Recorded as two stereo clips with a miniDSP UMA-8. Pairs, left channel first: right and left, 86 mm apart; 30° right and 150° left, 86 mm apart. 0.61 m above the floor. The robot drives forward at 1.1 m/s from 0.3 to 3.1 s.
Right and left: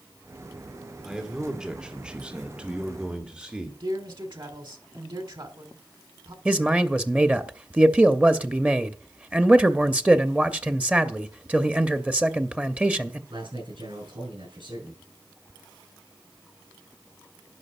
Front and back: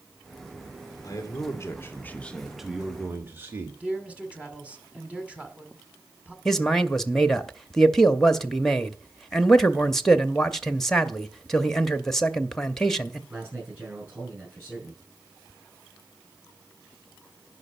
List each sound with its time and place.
1.0 s a man speaking: 5° left, 2 m; by 3.7 s 155° left, 1.1 m
3.8 s a man speaking: 75° left, 1.7 m
6.5 s a man speaking: 45° left, 0.5 m
13.3 s a man speaking: 85° left, 6 m